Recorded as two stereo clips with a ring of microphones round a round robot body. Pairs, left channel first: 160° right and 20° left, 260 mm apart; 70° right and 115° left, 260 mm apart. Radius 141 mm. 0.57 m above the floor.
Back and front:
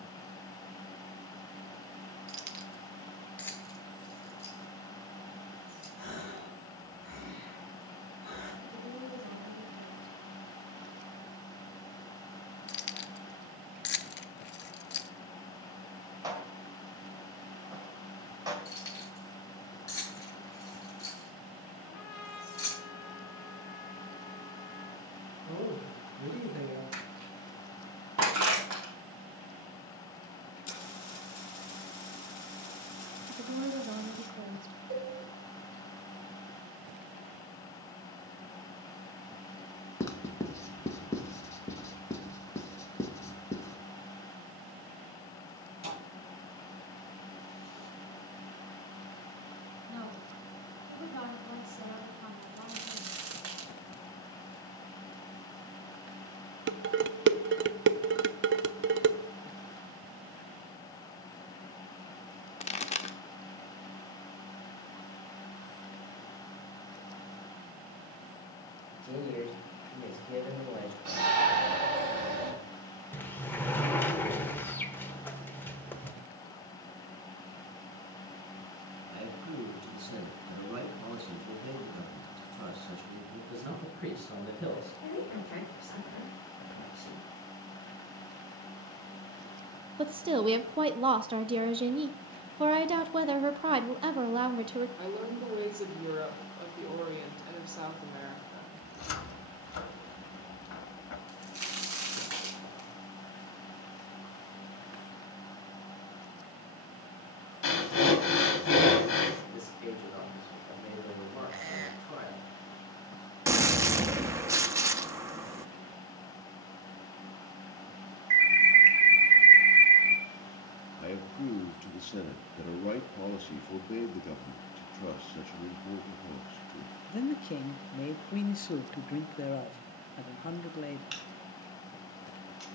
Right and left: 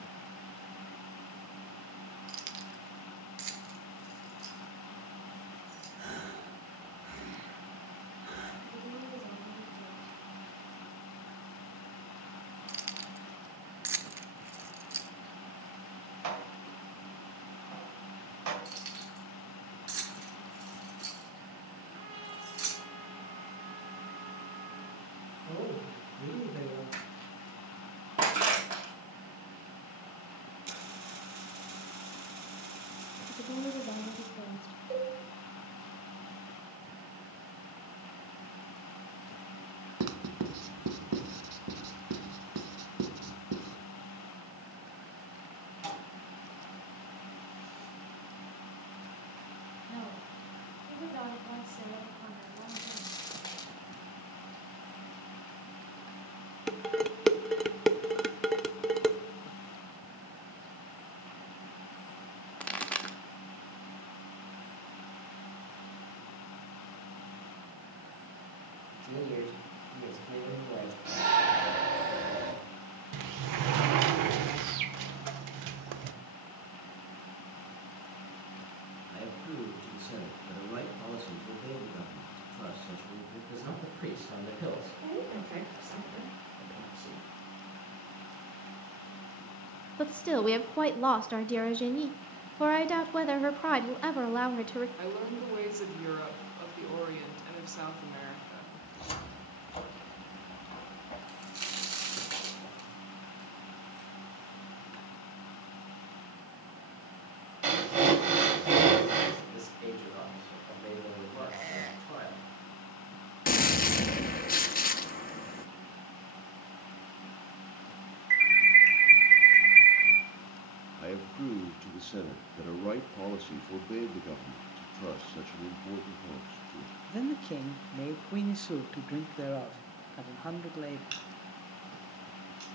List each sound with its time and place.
2.3 s keys jangling: 55° left, 1.2 m; by 5.9 s 145° left, 5 m
6.0 s a gasp: 160° left, 4.5 m
8.6 s a woman speaking: 80° left, 4 m
12.7 s keys jangling: 170° right, 0.7 m
16.2 s dishes clattering: 100° left, 1.9 m
18.6 s keys jangling: 125° left, 5.5 m
21.8 s a trumpet: 150° left, 4.5 m
25.5 s a woman speaking: 75° left, 4 m
26.9 s crushing: 50° left, 5 m
30.7 s a dropped coin: 165° left, 5 m
33.3 s a woman speaking: 5° right, 1.0 m
34.9 s a cowbell: 55° left, 4 m
40.0 s writing: 125° left, 1.0 m
45.8 s a thud: 90° left, 6 m
49.9 s a woman speaking: 55° left, 3.5 m
52.4 s a crack: 5° left, 1.7 m
56.7 s dishes clattering: 20° left, 0.5 m
62.6 s a pop: 145° right, 1.1 m
68.9 s a man speaking: 115° left, 3.5 m
71.0 s a shout: 55° left, 6 m
73.1 s a sliding door: 120° left, 0.7 m
79.1 s a man speaking: 30° left, 4 m
83.5 s a man speaking: 75° left, 5.5 m
85.0 s a woman speaking: 155° left, 3 m
90.0 s a woman speaking: 10° left, 0.6 m
95.0 s a woman speaking: 95° left, 1.7 m
98.8 s a cupboard door: 135° right, 1.0 m
101.3 s a crack: 40° left, 5 m
107.6 s breathing: 170° left, 2 m
109.5 s a man speaking: 110° left, 6.5 m
111.5 s a squeak: 55° left, 0.8 m
113.5 s a gunshot: 50° right, 0.7 m
118.3 s an alarm: 40° left, 4 m
121.0 s a man speaking: 150° right, 0.7 m
127.1 s a man speaking: 155° right, 0.6 m
131.1 s a camera shutter: 110° left, 3 m